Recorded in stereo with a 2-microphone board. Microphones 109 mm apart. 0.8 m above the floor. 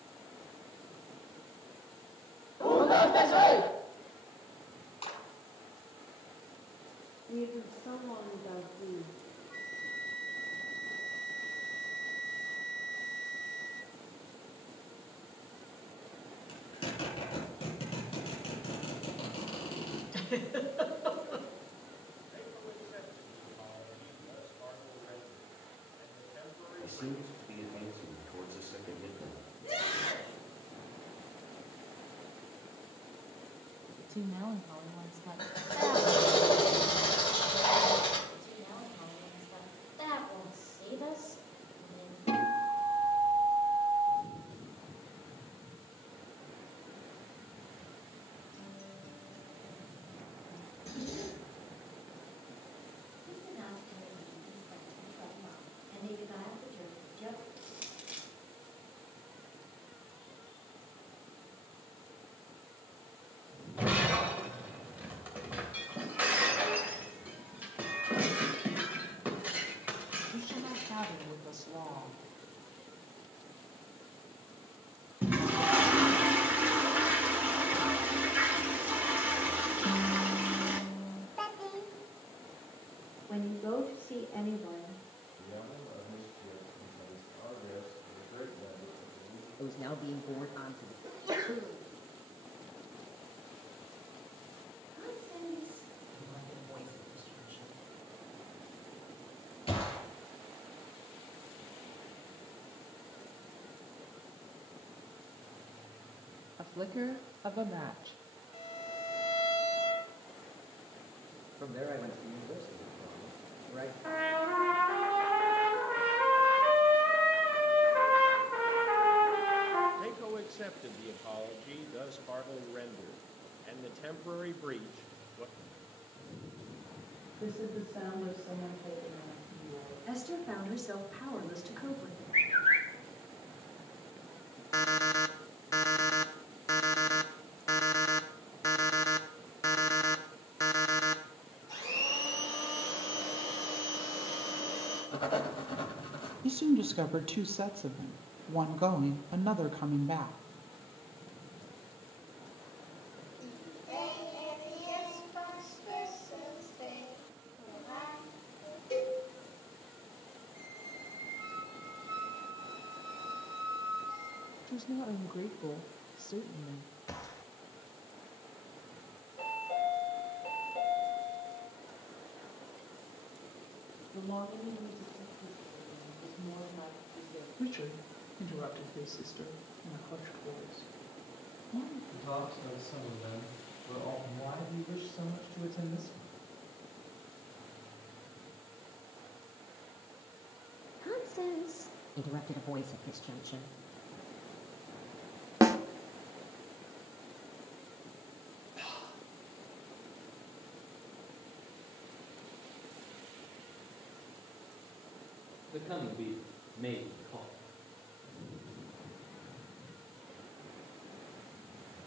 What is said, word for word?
If someone does this, He seems to be advancing towards the second Hitman. Too melancholy one's got that. Too melancholy one's got that won't save us. With us long. When you go to see anyone, the album of mischief contains autographs of a great many of the leading who's now being bored onto the flicker of a match. From there I went to the University of Toronto, where I... Keiko accepted the apology thus heartily rendered, and the temporary breach... What? This is the sound of someone taking on a keyboard. Esther found herself powerless to cope with it. He soon discovered two sets of them, one going, another coming back. It was not ungrateful, certainly. The longing in me to see Christopher again was more than I could forget. Richard, interrupted his sister in a hushed voice. Why? The talks of some of them were all. Why do you wish so much to attend this one? Constance, interrupted a voice at this juncture. The coming week may be called.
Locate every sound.
2.6 s a shout: 40° left (ahead or behind), 1.1 m
5.0 s a clap: 75° left (ahead or behind), 6.5 m
7.3 s a woman speaking: 55° left (ahead or behind), 1.3 m
9.5 s a flute: 10° left (ahead or behind), 0.7 m
16.5 s a zipper: 65° left (ahead or behind), 5 m
20.1 s a giggle: 10° left (ahead or behind), 2.5 m
22.3 s a man speaking: 20° left (ahead or behind), 4 m
26.8 s a man speaking: 20° right (ahead or behind), 2.5 m
29.6 s a scream: 75° left (ahead or behind), 4 m
34.0 s a woman speaking: 25° right (ahead or behind), 1.0 m
35.4 s a drill: 55° left (ahead or behind), 2 m
38.3 s a woman speaking: 40° left (ahead or behind), 3.5 m
42.3 s a guitar: 85° left, 7 m
48.5 s a guitar: 20° left (ahead or behind), 3.5 m
50.7 s a zipper: 85° left, 3 m
53.2 s a woman speaking: 10° right (ahead or behind), 6 m
57.6 s crushing: 15° right (ahead or behind), 2.5 m
63.8 s breaking glass: 15° right (ahead or behind), 2.5 m
70.3 s a woman speaking: 35° right (ahead or behind), 1.5 m
75.2 s a toilet flushing: 15° right (ahead or behind), 1.7 m
79.8 s a guitar: 15° left (ahead or behind), 0.8 m
81.4 s a child speaking: 5° left (ahead or behind), 1.1 m
83.3 s a woman speaking: 20° left (ahead or behind), 3 m
85.4 s a man speaking: 70° left (ahead or behind), 5.5 m
89.6 s a man speaking: 35° left (ahead or behind), 0.8 m
91.0 s a sneeze: 35° right (ahead or behind), 1.5 m
94.9 s a woman speaking: 15° right (ahead or behind), 5.5 m
99.7 s a gunshot: 65° left (ahead or behind), 6.5 m
106.6 s a woman speaking: 40° right (ahead or behind), 0.9 m
108.5 s a violin: 80° left, 4.5 m
111.6 s a man speaking: 30° right (ahead or behind), 1.3 m
114.0 s a trumpet: 15° right (ahead or behind), 5 m
120.0 s a man speaking: 5° right (ahead or behind), 0.8 m
125.6 s typing on a keyboard: 10° right (ahead or behind), 5.5 m
130.1 s a woman speaking: centre (ahead or behind), 2.5 m
132.3 s a bird: 80° left, 1.2 m
134.7 s an alarm clock: 30° left (ahead or behind), 0.7 m
141.7 s a blender: 40° left (ahead or behind), 5 m
145.1 s writing: 55° left (ahead or behind), 1.4 m
146.4 s a woman speaking: 65° right (ahead or behind), 0.8 m
153.4 s singing: 35° left (ahead or behind), 0.9 m
158.9 s a cowbell: 55° left (ahead or behind), 7.5 m
160.5 s a squeak: 45° right (ahead or behind), 4 m
164.7 s a woman speaking: 40° left (ahead or behind), 0.7 m
167.1 s a gunshot: 30° left (ahead or behind), 0.7 m
169.4 s a chime: 70° left (ahead or behind), 3 m
174.1 s a woman speaking: 80° left, 7 m
177.6 s a woman speaking: 35° left (ahead or behind), 1.9 m
182.1 s a man speaking: 65° left (ahead or behind), 6.5 m
184.2 s a man speaking: 45° left (ahead or behind), 6 m
191.0 s a woman speaking: 35° left (ahead or behind), 0.6 m
195.6 s a snare drum: 30° right (ahead or behind), 0.7 m
198.8 s breathing: 5° right (ahead or behind), 3.5 m
205.7 s a man speaking: 10° right (ahead or behind), 3 m